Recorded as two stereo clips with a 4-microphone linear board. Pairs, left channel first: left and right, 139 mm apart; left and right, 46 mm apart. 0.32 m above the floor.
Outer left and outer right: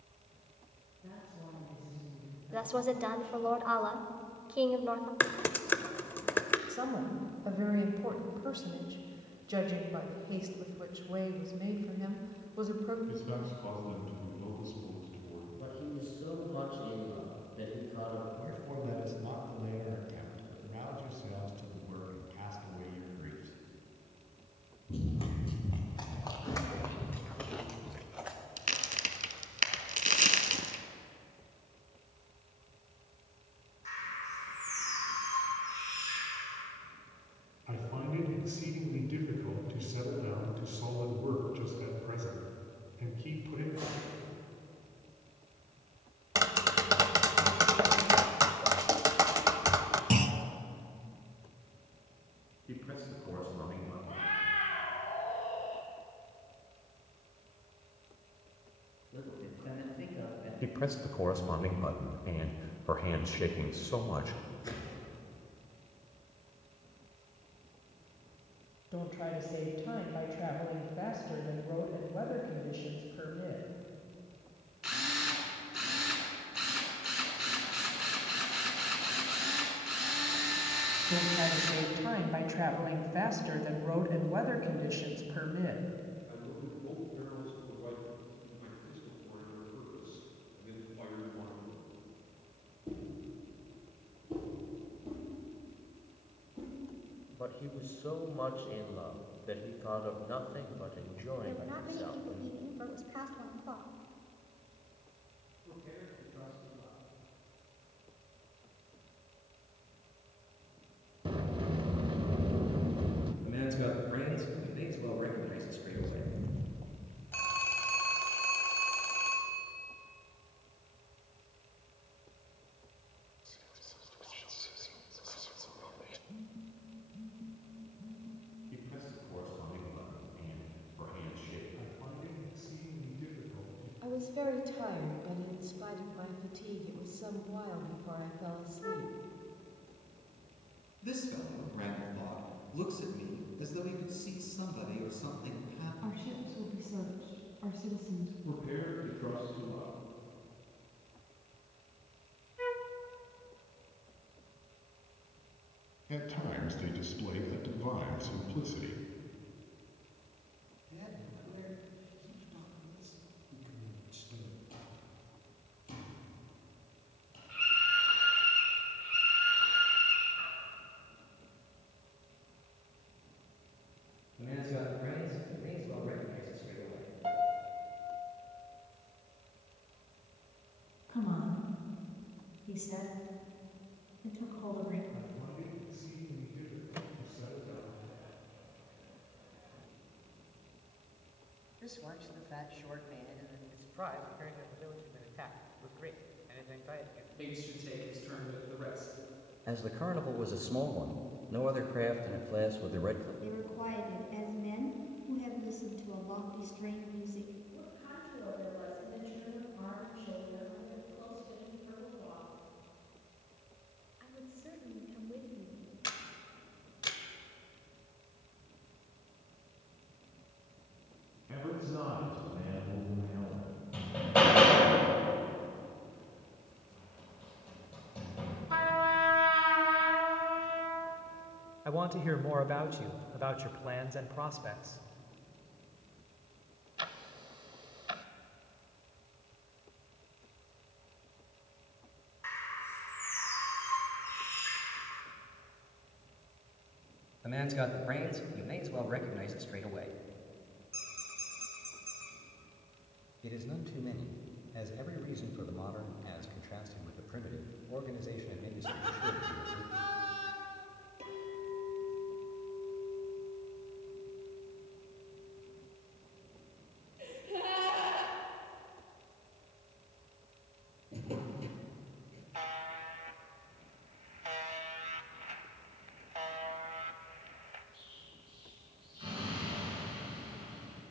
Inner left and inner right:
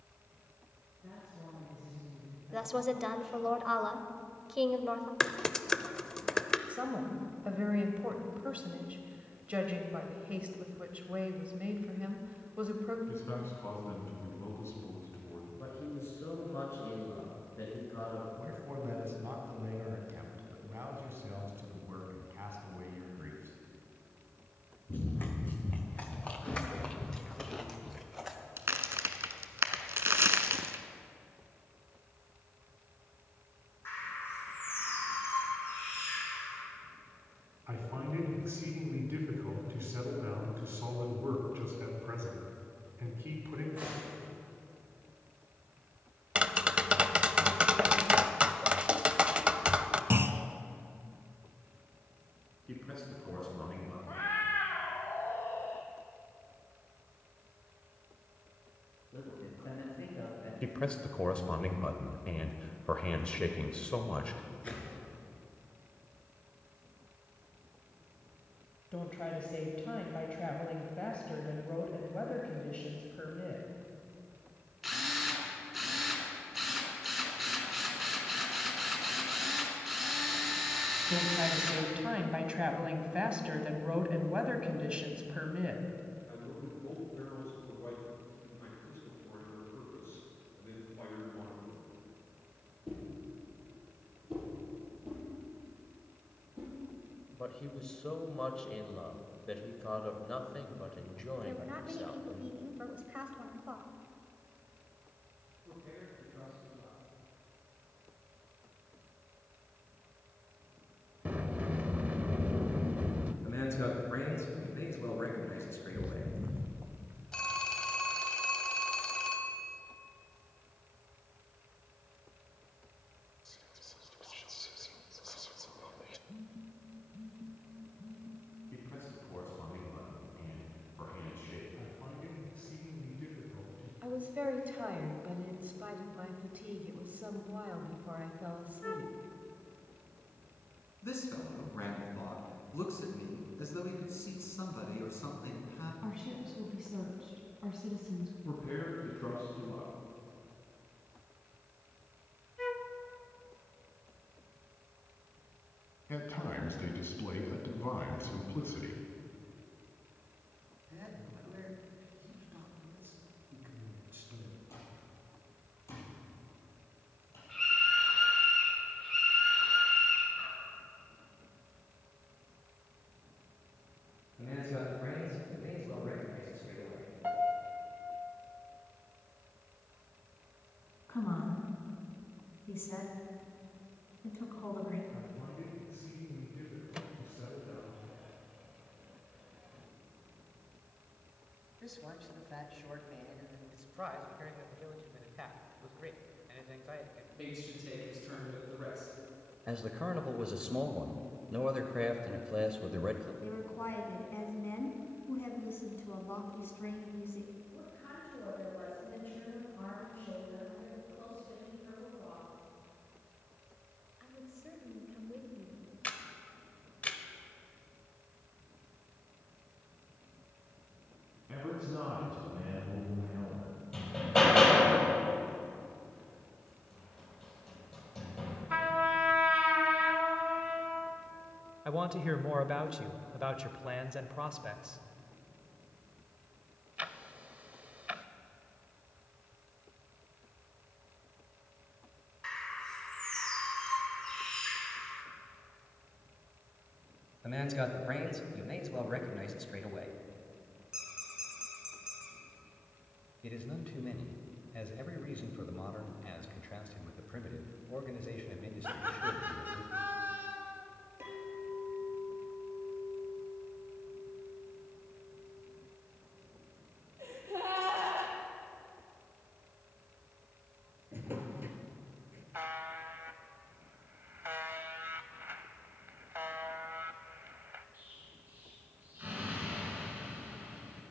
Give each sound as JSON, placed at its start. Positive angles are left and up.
{"t": 1.0, "sound": "a woman speaking", "side_deg": -10, "distance_m": 4.0}
{"t": 2.5, "sound": "a woman speaking", "side_deg": -10, "distance_m": 1.0}
{"t": 5.2, "sound": "typing on a keyboard", "side_deg": 15, "distance_m": 0.6}
{"t": 6.7, "sound": "a woman speaking", "side_deg": -30, "distance_m": 1.5}
{"t": 13.1, "sound": "a man speaking", "side_deg": 70, "distance_m": 4.0}
{"t": 15.5, "sound": "a man speaking", "side_deg": 75, "distance_m": 5.0}
{"t": 18.4, "sound": "a man speaking", "side_deg": -65, "distance_m": 3.0}
{"t": 24.9, "sound": "running footsteps", "side_deg": 45, "distance_m": 3.5}
{"t": 28.6, "sound": "a crack", "side_deg": -65, "distance_m": 0.9}
{"t": 33.9, "sound": "a bird", "side_deg": 55, "distance_m": 4.5}
{"t": 37.7, "sound": "a man speaking", "side_deg": -60, "distance_m": 3.0}
{"t": 43.8, "sound": "a gunshot", "side_deg": -30, "distance_m": 7.0}
{"t": 46.4, "sound": "tapping", "side_deg": -25, "distance_m": 0.6}
{"t": 50.1, "sound": "a clunk", "side_deg": -65, "distance_m": 0.7}
{"t": 52.7, "sound": "a man speaking", "side_deg": 15, "distance_m": 4.0}
{"t": 54.1, "sound": "a cat meowing", "side_deg": 55, "distance_m": 1.5}
{"t": 59.1, "sound": "a man speaking", "side_deg": 80, "distance_m": 5.0}
{"t": 60.6, "sound": "a man speaking", "side_deg": 25, "distance_m": 0.9}
{"t": 64.6, "sound": "a whoosh", "side_deg": 25, "distance_m": 3.0}
{"t": 68.9, "sound": "a woman speaking", "side_deg": 30, "distance_m": 1.5}
{"t": 74.8, "sound": "a drill", "side_deg": -5, "distance_m": 4.0}
{"t": 81.1, "sound": "a woman speaking", "side_deg": -25, "distance_m": 1.8}
{"t": 86.3, "sound": "a man speaking", "side_deg": 75, "distance_m": 6.5}
{"t": 92.9, "sound": "a whoosh", "side_deg": -10, "distance_m": 6.5}
{"t": 97.3, "sound": "a man speaking", "side_deg": 15, "distance_m": 1.4}
{"t": 101.5, "sound": "a woman speaking", "side_deg": -30, "distance_m": 1.2}
{"t": 105.7, "sound": "a man speaking", "side_deg": -20, "distance_m": 4.5}
{"t": 111.2, "sound": "a sliding door", "side_deg": -35, "distance_m": 0.7}
{"t": 113.4, "sound": "a man speaking", "side_deg": 70, "distance_m": 3.0}
{"t": 116.0, "sound": "footsteps", "side_deg": -20, "distance_m": 0.5}
{"t": 117.3, "sound": "a phone ringing", "side_deg": 15, "distance_m": 1.4}
{"t": 123.5, "sound": "whispering", "side_deg": 10, "distance_m": 0.8}
{"t": 126.3, "sound": "a phone buzzing", "side_deg": -10, "distance_m": 2.5}
{"t": 128.7, "sound": "a man speaking", "side_deg": 65, "distance_m": 3.0}
{"t": 131.8, "sound": "a man speaking", "side_deg": 30, "distance_m": 2.5}
{"t": 134.0, "sound": "a woman speaking", "side_deg": -40, "distance_m": 1.8}
{"t": 138.8, "sound": "a flute", "side_deg": 30, "distance_m": 1.2}
{"t": 141.0, "sound": "a man speaking", "side_deg": 70, "distance_m": 3.0}
{"t": 146.0, "sound": "a woman speaking", "side_deg": -15, "distance_m": 2.5}
{"t": 148.4, "sound": "a man speaking", "side_deg": 70, "distance_m": 2.5}
{"t": 152.6, "sound": "a flute", "side_deg": 10, "distance_m": 1.0}
{"t": 156.1, "sound": "a man speaking", "side_deg": 60, "distance_m": 2.5}
{"t": 160.9, "sound": "a man speaking", "side_deg": -50, "distance_m": 2.5}
{"t": 164.7, "sound": "an alarm clock", "side_deg": 80, "distance_m": 6.5}
{"t": 167.5, "sound": "a scream", "side_deg": 5, "distance_m": 5.0}
{"t": 174.4, "sound": "a man speaking", "side_deg": 65, "distance_m": 3.5}
{"t": 177.2, "sound": "a piano", "side_deg": -50, "distance_m": 2.0}
{"t": 181.1, "sound": "a woman speaking", "side_deg": 60, "distance_m": 3.0}
{"t": 185.1, "sound": "a man speaking", "side_deg": 65, "distance_m": 5.0}
{"t": 186.9, "sound": "a microwave", "side_deg": -15, "distance_m": 0.7}
{"t": 191.8, "sound": "a man speaking", "side_deg": 0, "distance_m": 2.0}
{"t": 193.7, "sound": "a man speaking", "side_deg": -15, "distance_m": 1.5}
{"t": 197.4, "sound": "a man speaking", "side_deg": -5, "distance_m": 4.5}
{"t": 199.7, "sound": "a man speaking", "side_deg": -20, "distance_m": 1.0}
{"t": 203.4, "sound": "a woman speaking", "side_deg": 60, "distance_m": 2.5}
{"t": 207.7, "sound": "a woman speaking", "side_deg": 50, "distance_m": 5.5}
{"t": 214.2, "sound": "a woman speaking", "side_deg": -10, "distance_m": 1.5}
{"t": 216.0, "sound": "a camera shutter", "side_deg": 30, "distance_m": 1.2}
{"t": 221.5, "sound": "a man speaking", "side_deg": -20, "distance_m": 3.5}
{"t": 223.9, "sound": "hammering", "side_deg": 10, "distance_m": 6.5}
{"t": 228.7, "sound": "a trumpet", "side_deg": -35, "distance_m": 2.0}
{"t": 231.8, "sound": "a man speaking", "side_deg": -20, "distance_m": 0.9}
{"t": 237.0, "sound": "ticking", "side_deg": -35, "distance_m": 0.5}
{"t": 242.4, "sound": "a bird", "side_deg": 15, "distance_m": 1.8}
{"t": 247.4, "sound": "a man speaking", "side_deg": 5, "distance_m": 1.8}
{"t": 250.9, "sound": "a squeak", "side_deg": -15, "distance_m": 3.5}
{"t": 253.4, "sound": "a man speaking", "side_deg": 30, "distance_m": 1.6}
{"t": 258.8, "sound": "laughter", "side_deg": -45, "distance_m": 2.0}
{"t": 261.2, "sound": "a clink", "side_deg": -50, "distance_m": 4.0}
{"t": 267.2, "sound": "a gasp", "side_deg": -80, "distance_m": 2.0}
{"t": 271.1, "sound": "a drawer", "side_deg": -50, "distance_m": 1.5}
{"t": 272.5, "sound": "a buzzer", "side_deg": -55, "distance_m": 0.7}
{"t": 277.9, "sound": "an explosion", "side_deg": -40, "distance_m": 4.5}